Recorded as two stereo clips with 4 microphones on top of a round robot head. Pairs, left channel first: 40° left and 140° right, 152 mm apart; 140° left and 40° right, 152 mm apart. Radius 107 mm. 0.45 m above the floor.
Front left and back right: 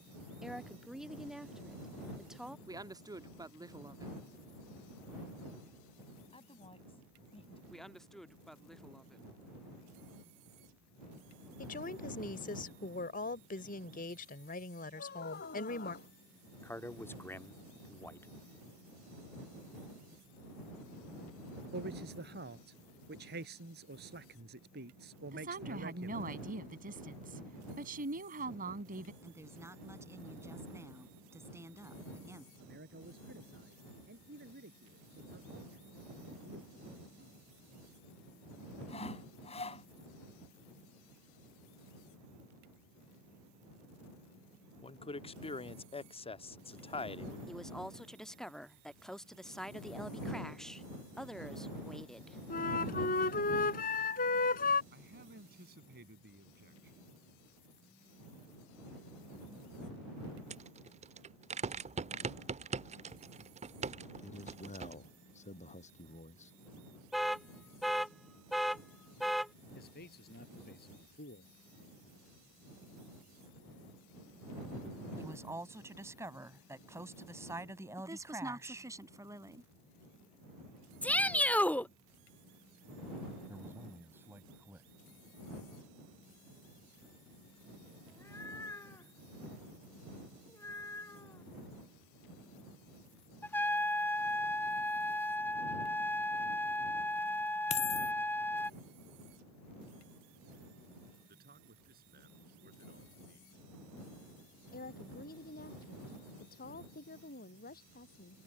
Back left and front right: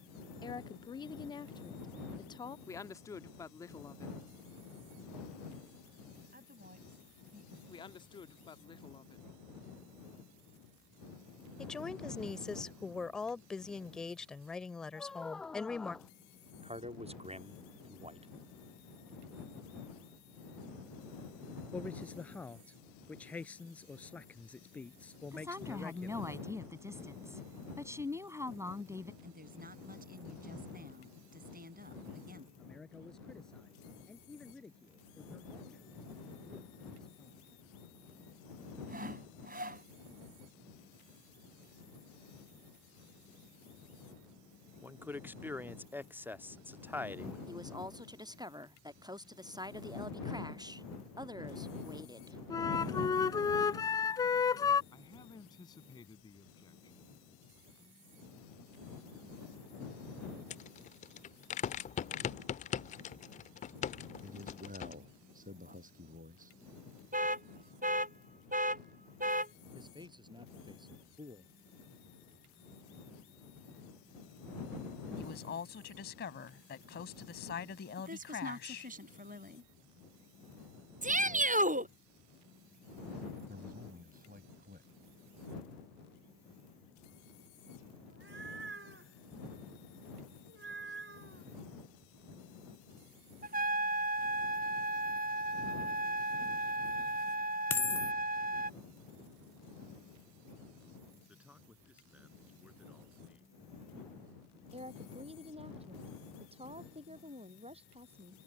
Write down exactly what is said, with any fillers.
ere I could breathe again after it. The tall... We understood but little of it. Add the white. We understood but little of it. He joined his nieces, who were all busy engaged in writing letters home, and remarked... Carta was grim and white. Or it is the heart, which hastens or slackens its beats, or makes them irregular. Cassandra had no idea of the distance, but she knew how long David... And there's not much in you just now to stand up against him. America was criticized, and even ridiculed, because one could experience excess and satiety. He was also to discover that close to the site of the L B crash, others waited. I have anticipated the objection. It is well, said the husky voice. His face is not the face of a fool. He was also to discover that close to the site of the L B crash... This was not sufficient for Lily. Damn you! There was only a slight click. The talk with this man was worth it all to me. Ere I could breathe again after, the tall figure of a woman rushed past me,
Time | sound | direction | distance
0.4 | a woman speaking | 135° left | ?
2.7 | a woman speaking | 175° right | ?
6.3 | a woman speaking | 15° right | ?
7.7 | a woman speaking | 125° left | ?
11.6 | a woman speaking | 55° left | ?
14.9 | a squeak | 55° left | ?
16.6 | a man speaking | 30° right | ?
21.7 | a man speaking | 135° right | ?
25.3 | a woman speaking | 110° right | ?
29.2 | a woman speaking | 70° right | ?
32.6 | a man speaking | 130° right | ?
38.9 | sawing | 10° right | ?
44.8 | a man speaking | 30° left | ?
47.5 | a woman speaking | 45° right | ?
52.5 | a flute | 75° left | ?
54.9 | a man speaking | 155° right | ?
60.5 | a rattle | straight behind | ?
64.2 | a man speaking | 5° right | ?
67.1 | an alarm | 50° right | ?
69.7 | a man speaking | 25° left | ?
75.2 | a woman speaking | 145° left | ?
78.0 | a woman speaking | 70° right | ?
81.0 | a shout | 40° right | ?
83.5 | a man speaking | 65° right | ?
88.1 | a cat meowing | 35° right | ?
93.4 | a trumpet | 35° right | ?
97.7 | a dropped coin | 70° left | ?
101.3 | a man speaking | 120° right | ?
104.7 | a woman speaking | 15° left | ?